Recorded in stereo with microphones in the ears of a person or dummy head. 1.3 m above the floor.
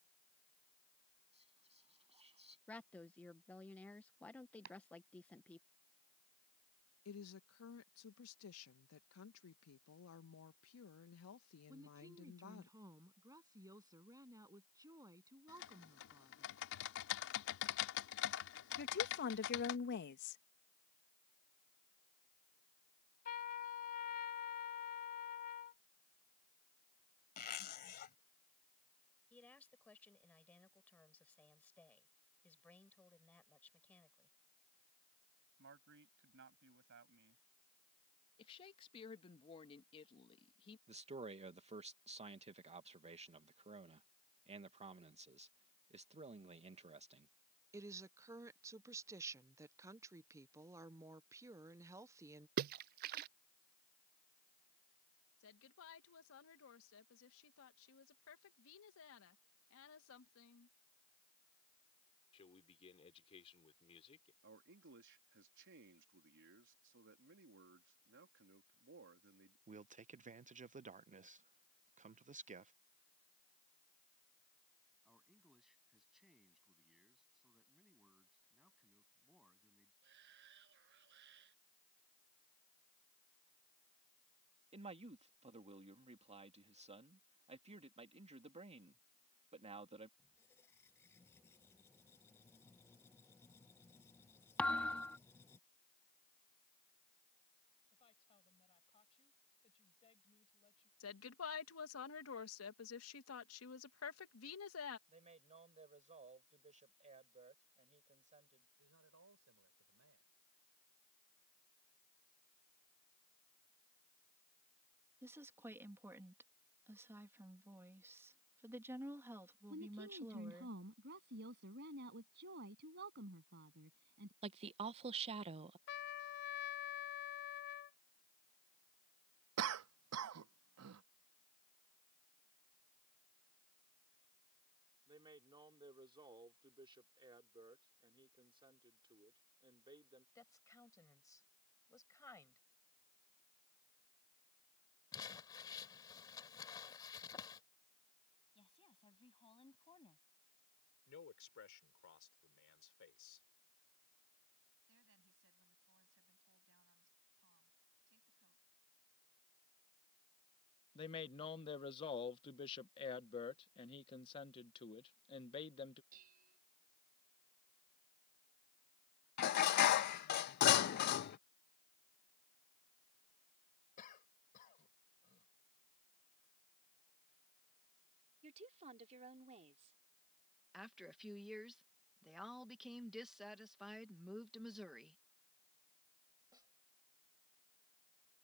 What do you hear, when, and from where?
1.3 s whispering: 25° right (ahead or behind)
2.7 s a woman speaking: centre (ahead or behind)
4.7 s chopping: 60° right (ahead or behind)
7.0 s a woman speaking: 80° left
11.7 s a woman speaking: 10° right (ahead or behind)
15.5 s typing on a keyboard: 75° left (ahead or behind)
18.8 s a woman speaking: 60° left (ahead or behind)
23.2 s a trumpet: 45° left (ahead or behind)
27.4 s a zipper: 55° left (ahead or behind)
29.3 s a woman speaking: 5° left (ahead or behind)
35.6 s a man speaking: 60° right (ahead or behind)
38.4 s a woman speaking: 30° left (ahead or behind)
40.9 s a man speaking: 25° right (ahead or behind)
47.7 s a woman speaking: 20° right (ahead or behind)
52.6 s a splash: 55° right (ahead or behind)
55.4 s a woman speaking: 70° left (ahead or behind)
62.3 s a man speaking: 30° left (ahead or behind)
64.4 s a man speaking: 60° right (ahead or behind)
69.7 s a man speaking: 35° right (ahead or behind)
75.0 s a man speaking: centre (ahead or behind)
80.0 s a shout: 65° right (ahead or behind)
84.7 s a man speaking: 25° right (ahead or behind)
90.2 s a squeak: 10° left (ahead or behind)
94.6 s a thud: 10° left (ahead or behind)
97.9 s a woman speaking: 30° left (ahead or behind)
101.0 s a woman speaking: 75° left (ahead or behind)
105.1 s a man speaking: 30° right (ahead or behind)
108.8 s a man speaking: 85° right
115.2 s a woman speaking: 15° right (ahead or behind)
119.7 s a woman speaking: 60° right (ahead or behind)
124.4 s a woman speaking: 35° right (ahead or behind)
125.9 s a trumpet: 60° left (ahead or behind)
129.6 s a cough: 75° right (ahead or behind)
135.1 s a man speaking: 20° right (ahead or behind)
140.3 s a woman speaking: 20° left (ahead or behind)
145.1 s crumpling: 20° left (ahead or behind)
148.6 s a woman speaking: 30° left (ahead or behind)
151.1 s a man speaking: 70° left (ahead or behind)
154.9 s a woman speaking: 70° right (ahead or behind)
160.9 s a man speaking: 25° left (ahead or behind)
166.1 s dishes clattering: 50° right (ahead or behind)
169.4 s dishes clattering: 55° left (ahead or behind)
174.0 s a cough: 45° left (ahead or behind)
178.4 s a woman speaking: 40° right (ahead or behind)
180.7 s a woman speaking: 5° right (ahead or behind)
186.5 s a snare drum: 10° right (ahead or behind)